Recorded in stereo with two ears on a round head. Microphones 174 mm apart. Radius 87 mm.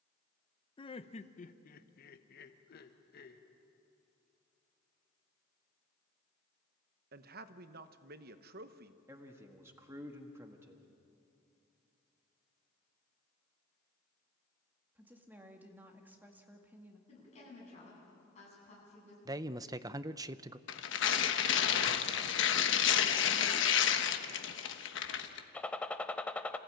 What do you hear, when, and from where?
0.8 s laughter: 25° left (ahead or behind), 0.9 m; by 3.4 s 50° left (ahead or behind), 1.4 m
7.1 s a man speaking: 50° right (ahead or behind), 1.0 m
9.1 s a man speaking: 15° right (ahead or behind), 1.7 m
14.9 s a woman speaking: 10° right (ahead or behind), 2 m
17.1 s a woman speaking: 35° left (ahead or behind), 8.5 m
19.2 s a man speaking: 20° right (ahead or behind), 0.5 m
20.7 s tearing paper: 65° left (ahead or behind), 1.2 m
25.5 s a gunshot: 5° left (ahead or behind), 0.8 m